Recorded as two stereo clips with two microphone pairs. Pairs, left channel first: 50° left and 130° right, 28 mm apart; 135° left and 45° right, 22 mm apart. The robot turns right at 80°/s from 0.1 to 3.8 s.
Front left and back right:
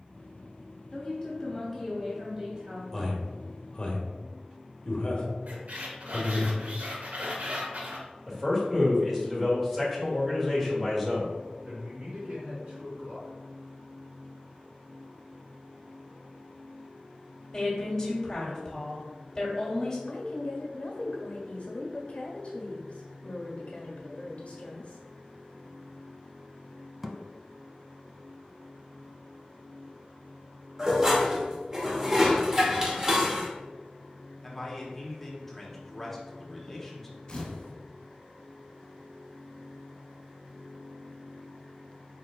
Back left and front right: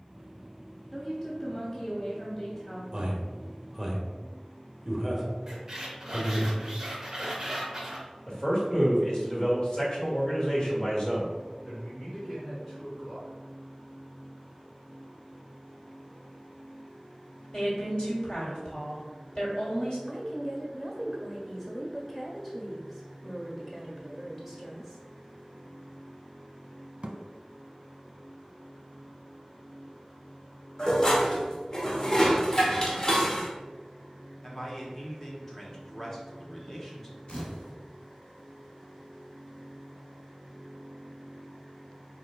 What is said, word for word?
Look, you took the monkey away from J-Town. Hi. Hi. You have The first move is to develop sectional organization by zone. Then we meet again at two o'clock. They had been too proud of Paul. Their only... I can get it nothing quite easily but cabbage leaves, murmured the caterpillar in distress. Am I in anything transgressed with relations?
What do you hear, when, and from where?
0.9 s a woman speaking: 55° left, 1.0 m; by 2.8 s 150° right, 1.0 m
2.9 s a man speaking: 30° right, 0.9 m; by 6.5 s 40° left, 0.9 m
5.5 s a squeak: 110° right, 1.0 m
8.3 s a man speaking: 155° left, 1.4 m
11.6 s a man speaking: 130° right, 1.5 m
17.5 s a woman speaking: 115° left, 1.8 m
20.1 s a woman speaking: 55° left, 1.3 m
27.0 s a thud: 45° right, 0.6 m
30.8 s dishes clattering: 175° left, 0.8 m
34.4 s a man speaking: 115° left, 0.9 m
37.3 s a camera shutter: 110° left, 1.7 m